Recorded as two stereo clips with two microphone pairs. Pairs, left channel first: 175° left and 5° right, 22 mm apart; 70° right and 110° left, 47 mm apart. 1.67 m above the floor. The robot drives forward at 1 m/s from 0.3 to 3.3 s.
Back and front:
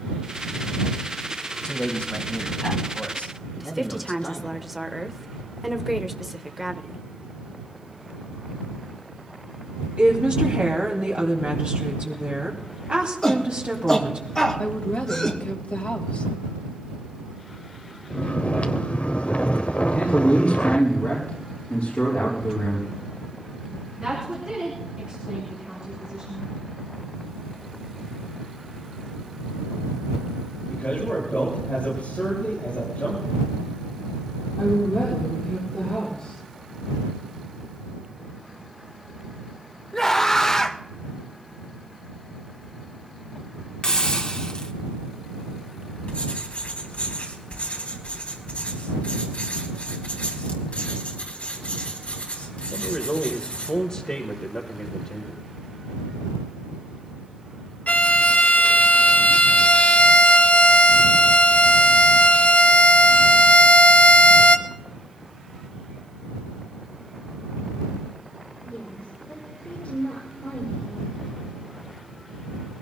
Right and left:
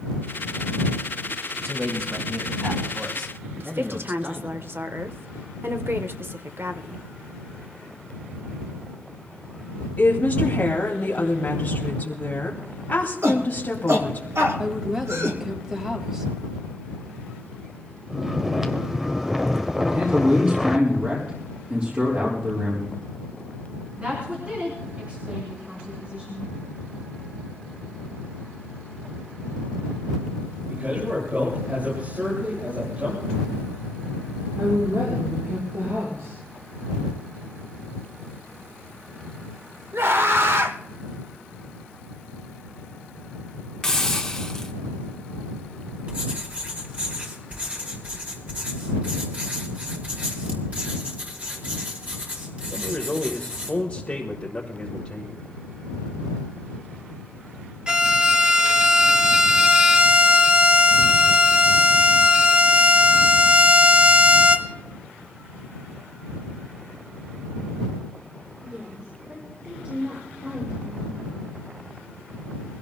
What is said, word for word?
Uh, it's fifty times as large as our Earth, and of greater specific gravity. If Mister Hare and the other magistrates are there, ask them to step over to me. I would rather look at the house. And the balloons sprang erect and strode out of the room. That's what did it, exclaimed the county physician. Because you are built as absurdly as a jump. I would rather look at the house. There is only his own statement that nothing has been changed.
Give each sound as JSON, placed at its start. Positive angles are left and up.
{"t": 1.6, "sound": "a man speaking", "azimuth_deg": 135, "distance_m": 1.6}
{"t": 3.6, "sound": "a woman speaking", "azimuth_deg": 80, "distance_m": 1.1}
{"t": 10.0, "sound": "a woman speaking", "azimuth_deg": -20, "distance_m": 2.5}
{"t": 13.2, "sound": "a shout", "azimuth_deg": 115, "distance_m": 2.5}
{"t": 14.6, "sound": "a woman speaking", "azimuth_deg": -175, "distance_m": 1.9}
{"t": 18.1, "sound": "snoring", "azimuth_deg": -170, "distance_m": 0.8}
{"t": 19.8, "sound": "a man speaking", "azimuth_deg": 160, "distance_m": 6.0}
{"t": 24.0, "sound": "a woman speaking", "azimuth_deg": 50, "distance_m": 3.5}
{"t": 30.7, "sound": "a man speaking", "azimuth_deg": 165, "distance_m": 8.0}
{"t": 34.6, "sound": "a woman speaking", "azimuth_deg": 115, "distance_m": 6.0}
{"t": 39.9, "sound": "a scream", "azimuth_deg": 115, "distance_m": 1.3}
{"t": 43.8, "sound": "a hiss", "azimuth_deg": -145, "distance_m": 1.0}
{"t": 46.1, "sound": "writing", "azimuth_deg": 165, "distance_m": 3.0}
{"t": 52.7, "sound": "a man speaking", "azimuth_deg": -140, "distance_m": 1.3}
{"t": 57.9, "sound": "a violin", "azimuth_deg": 175, "distance_m": 0.8}
{"t": 68.6, "sound": "a woman speaking", "azimuth_deg": 165, "distance_m": 6.0}